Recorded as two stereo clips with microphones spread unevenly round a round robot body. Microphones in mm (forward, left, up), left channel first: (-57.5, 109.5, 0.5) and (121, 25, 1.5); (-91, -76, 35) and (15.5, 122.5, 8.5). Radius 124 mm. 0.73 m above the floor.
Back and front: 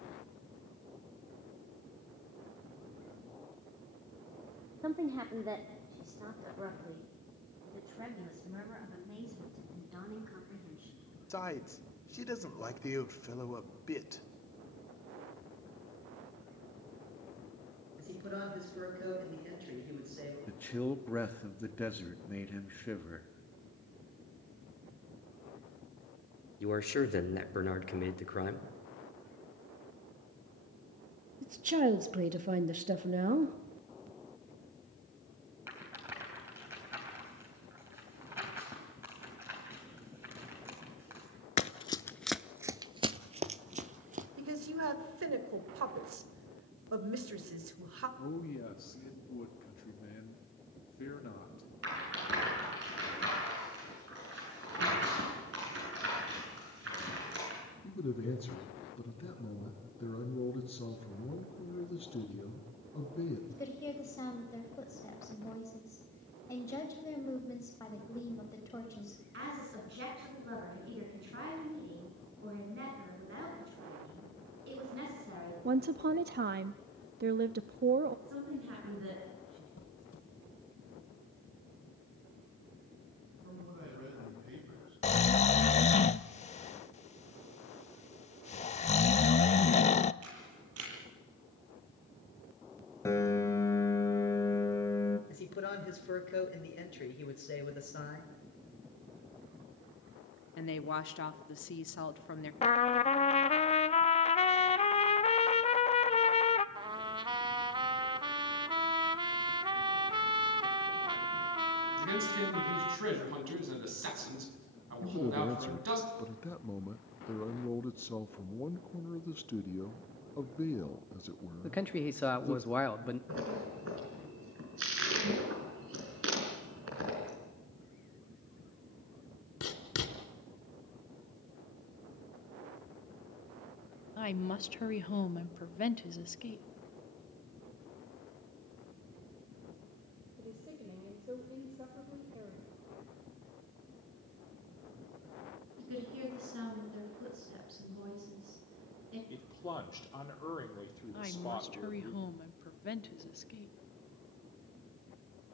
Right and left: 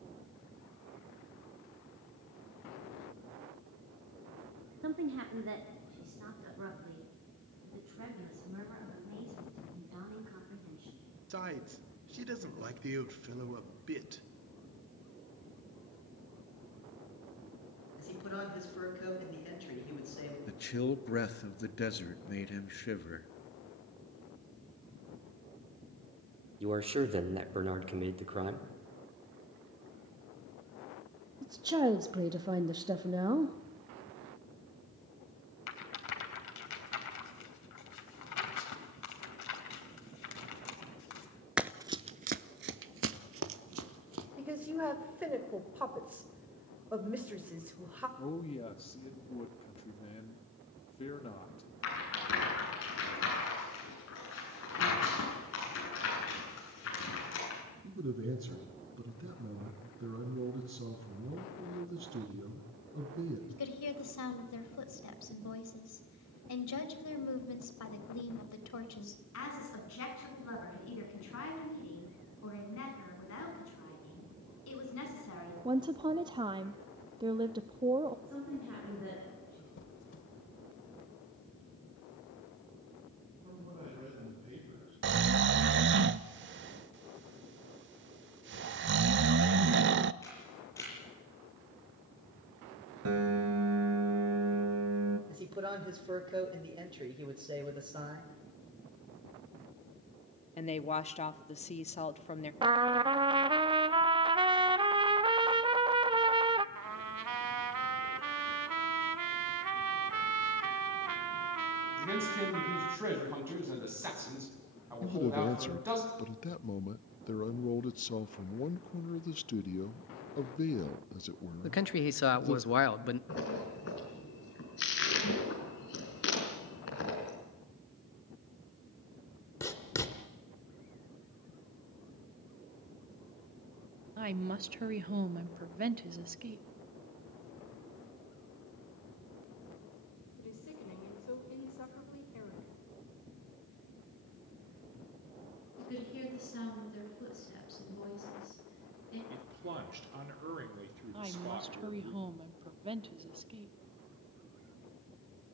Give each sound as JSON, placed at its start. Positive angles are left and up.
{"t": 4.8, "sound": "a woman speaking", "azimuth_deg": 45, "distance_m": 1.4}
{"t": 11.3, "sound": "a man speaking", "azimuth_deg": 80, "distance_m": 1.6}
{"t": 18.0, "sound": "a man speaking", "azimuth_deg": -85, "distance_m": 9.0}
{"t": 20.5, "sound": "a man speaking", "azimuth_deg": -130, "distance_m": 1.2}
{"t": 26.6, "sound": "a man speaking", "azimuth_deg": 120, "distance_m": 2.5}
{"t": 31.4, "sound": "a woman speaking", "azimuth_deg": 5, "distance_m": 1.1}
{"t": 35.7, "sound": "a rattle", "azimuth_deg": -105, "distance_m": 3.5}
{"t": 41.6, "sound": "running footsteps", "azimuth_deg": 155, "distance_m": 0.7}
{"t": 44.4, "sound": "a woman speaking", "azimuth_deg": -20, "distance_m": 2.5}
{"t": 48.2, "sound": "a man speaking", "azimuth_deg": 180, "distance_m": 1.5}
{"t": 51.8, "sound": "a rattle", "azimuth_deg": -75, "distance_m": 10.0}
{"t": 57.8, "sound": "a man speaking", "azimuth_deg": 95, "distance_m": 5.5}
{"t": 63.5, "sound": "a woman speaking", "azimuth_deg": -125, "distance_m": 4.0}
{"t": 69.3, "sound": "a woman speaking", "azimuth_deg": -75, "distance_m": 9.5}
{"t": 75.7, "sound": "a woman speaking", "azimuth_deg": 0, "distance_m": 0.6}
{"t": 78.2, "sound": "a woman speaking", "azimuth_deg": -20, "distance_m": 8.5}
{"t": 79.8, "sound": "a squeak", "azimuth_deg": -155, "distance_m": 2.5}
{"t": 83.4, "sound": "a man speaking", "azimuth_deg": -5, "distance_m": 7.5}
{"t": 85.0, "sound": "snoring", "azimuth_deg": 100, "distance_m": 0.6}
{"t": 90.2, "sound": "a camera shutter", "azimuth_deg": -40, "distance_m": 8.5}
{"t": 93.0, "sound": "a piano", "azimuth_deg": 80, "distance_m": 2.5}
{"t": 95.3, "sound": "a man speaking", "azimuth_deg": 130, "distance_m": 3.0}
{"t": 100.6, "sound": "a woman speaking", "azimuth_deg": 180, "distance_m": 1.2}
{"t": 102.6, "sound": "a trumpet", "azimuth_deg": 110, "distance_m": 0.8}
{"t": 106.8, "sound": "a trumpet", "azimuth_deg": 40, "distance_m": 1.2}
{"t": 112.0, "sound": "a man speaking", "azimuth_deg": -20, "distance_m": 6.5}
{"t": 115.0, "sound": "a man speaking", "azimuth_deg": -140, "distance_m": 0.5}
{"t": 121.6, "sound": "a man speaking", "azimuth_deg": -125, "distance_m": 0.7}
{"t": 123.3, "sound": "a splash", "azimuth_deg": -70, "distance_m": 5.0}
{"t": 129.6, "sound": "writing", "azimuth_deg": 165, "distance_m": 3.0}
{"t": 134.2, "sound": "a woman speaking", "azimuth_deg": 105, "distance_m": 1.0}
{"t": 140.4, "sound": "a woman speaking", "azimuth_deg": -100, "distance_m": 3.0}
{"t": 145.8, "sound": "a woman speaking", "azimuth_deg": -65, "distance_m": 8.0}
{"t": 149.3, "sound": "a man speaking", "azimuth_deg": 85, "distance_m": 2.0}
{"t": 151.1, "sound": "a woman speaking", "azimuth_deg": 125, "distance_m": 1.2}